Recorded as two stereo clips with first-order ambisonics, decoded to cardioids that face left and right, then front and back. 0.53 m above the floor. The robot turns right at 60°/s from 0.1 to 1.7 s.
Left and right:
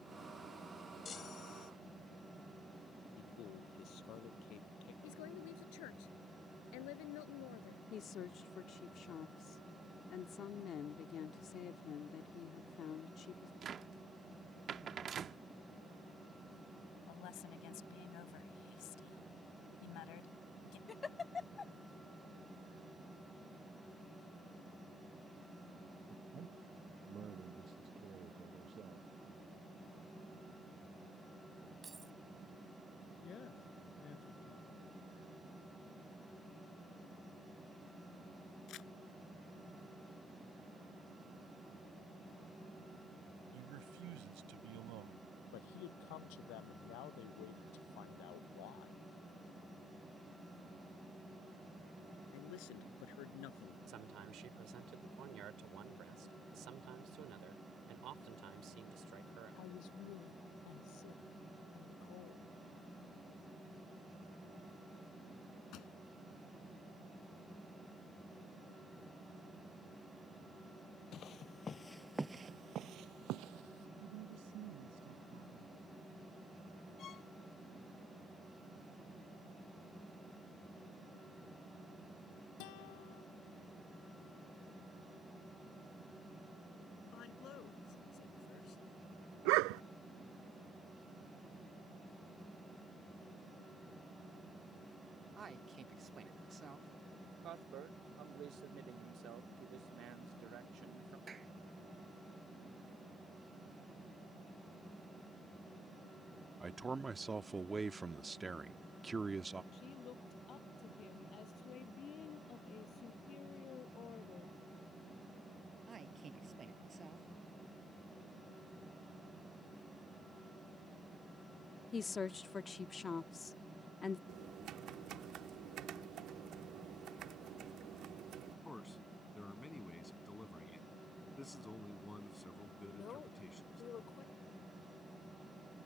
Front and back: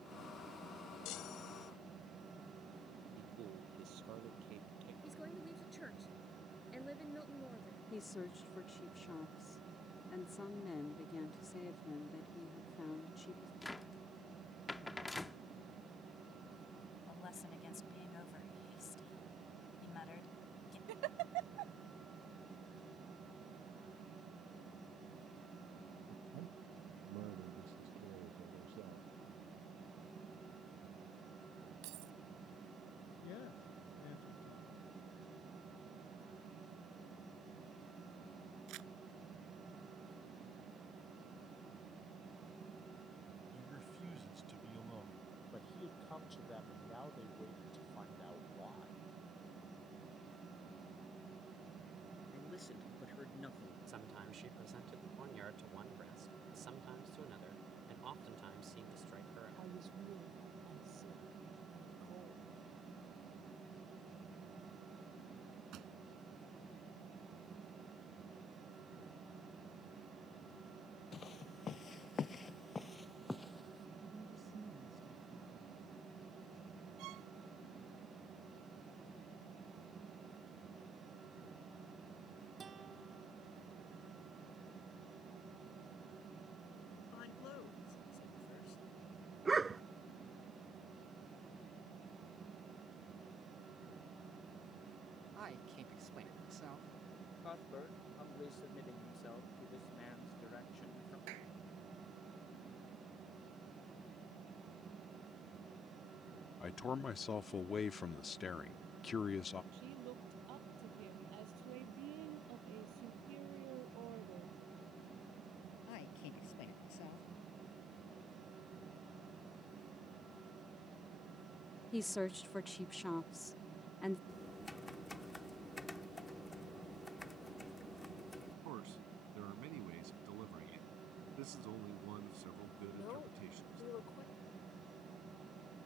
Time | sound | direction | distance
1.1 | a chime | 25° left | ?
3.2 | a man speaking | 135° left | ?
5.0 | a woman speaking | 90° left | ?
7.9 | a woman speaking | 70° left | ?
13.6 | a cupboard door | 70° right | ?
17.1 | a woman speaking | 65° left | ?
20.9 | a giggle | 160° left | ?
26.1 | a man speaking | 150° right | ?
31.8 | keys jangling | 165° right | ?
33.2 | a man speaking | 35° left | ?
38.7 | crumpling | 140° left | ?
43.5 | a man speaking | 100° right | ?
45.5 | a man speaking | 85° left | ?
52.3 | a man speaking | 80° left | ?
53.9 | a man speaking | 130° right | ?
59.5 | a woman speaking | 125° left | ?
65.7 | a pop | 130° left | ?
71.1 | footsteps | 55° left | ?
74.0 | a woman speaking | 105° right | ?
77.0 | a violin | 150° left | ?
82.6 | a guitar | 110° left | ?
87.1 | a man speaking | 40° left | ?
89.5 | a dog barking | 105° right | ?
95.4 | a man speaking | 145° right | ?
97.4 | a man speaking | 60° right | ?
101.3 | a clap | 165° right | ?
106.6 | a man speaking | 30° right | ?
109.7 | a woman speaking | 150° left | ?
115.9 | a man speaking | 20° right | ?
121.9 | a woman speaking | 80° left | ?
124.3 | typing on a keyboard | 75° right | ?
128.7 | a man speaking | 170° left | ?
132.9 | a woman speaking | 40° left | ?